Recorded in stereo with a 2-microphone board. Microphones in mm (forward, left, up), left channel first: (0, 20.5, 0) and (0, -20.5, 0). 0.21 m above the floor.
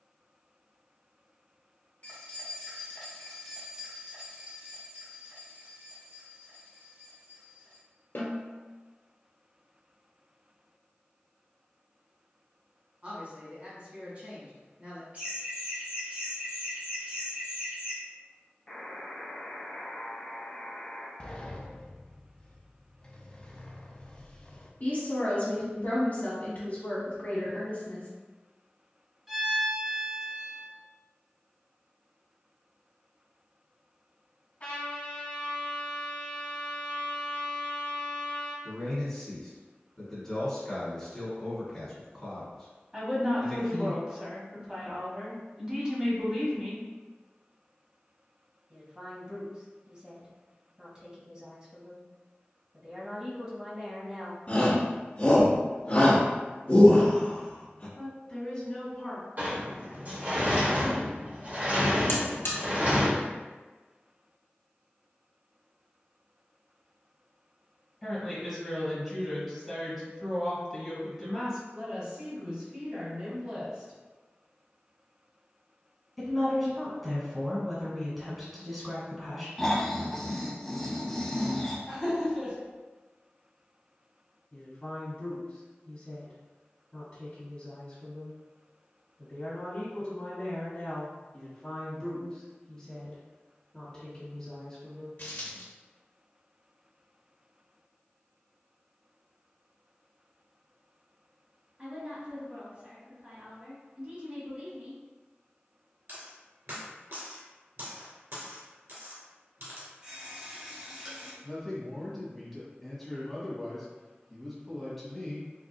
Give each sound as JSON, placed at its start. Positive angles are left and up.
{"t": 2.0, "sound": "keys jangling", "side_deg": 35, "distance_m": 1.2}
{"t": 8.2, "sound": "a snare drum", "side_deg": 60, "distance_m": 1.0}
{"t": 13.0, "sound": "a man speaking", "side_deg": -35, "distance_m": 1.4}
{"t": 15.1, "sound": "laughter", "side_deg": -40, "distance_m": 1.3}
{"t": 18.7, "sound": "a buzzer", "side_deg": 25, "distance_m": 0.6}
{"t": 21.2, "sound": "a sliding door", "side_deg": 25, "distance_m": 0.5}
{"t": 24.8, "sound": "a woman speaking", "side_deg": 40, "distance_m": 1.3}
{"t": 29.3, "sound": "a violin", "side_deg": -5, "distance_m": 0.9}
{"t": 34.6, "sound": "a trumpet", "side_deg": 40, "distance_m": 1.6}
{"t": 38.6, "sound": "a man speaking", "side_deg": 15, "distance_m": 1.6}
{"t": 42.9, "sound": "a woman speaking", "side_deg": -20, "distance_m": 1.0}
{"t": 48.7, "sound": "a woman speaking", "side_deg": -20, "distance_m": 1.1}
{"t": 54.5, "sound": "a shout", "side_deg": 30, "distance_m": 1.1}
{"t": 58.0, "sound": "a woman speaking", "side_deg": 25, "distance_m": 1.9}
{"t": 59.4, "sound": "a sliding door", "side_deg": -45, "distance_m": 2.0}
{"t": 62.1, "sound": "a buzzer", "side_deg": 75, "distance_m": 1.1}
{"t": 68.0, "sound": "a woman speaking", "side_deg": -5, "distance_m": 1.1}
{"t": 71.7, "sound": "a woman speaking", "side_deg": -25, "distance_m": 1.4}
{"t": 76.2, "sound": "a woman speaking", "side_deg": -5, "distance_m": 1.2}
{"t": 79.6, "sound": "snoring", "side_deg": 15, "distance_m": 0.6}
{"t": 81.9, "sound": "laughter", "side_deg": -5, "distance_m": 1.9}
{"t": 84.5, "sound": "a woman speaking", "side_deg": 25, "distance_m": 1.3}
{"t": 91.3, "sound": "a woman speaking", "side_deg": 20, "distance_m": 1.5}
{"t": 95.2, "sound": "a dropped coin", "side_deg": 45, "distance_m": 0.8}
{"t": 101.8, "sound": "a woman speaking", "side_deg": -30, "distance_m": 1.5}
{"t": 106.1, "sound": "a dropped coin", "side_deg": -70, "distance_m": 1.4}
{"t": 110.0, "sound": "a running tap", "side_deg": -25, "distance_m": 1.0}
{"t": 111.4, "sound": "a man speaking", "side_deg": 5, "distance_m": 1.1}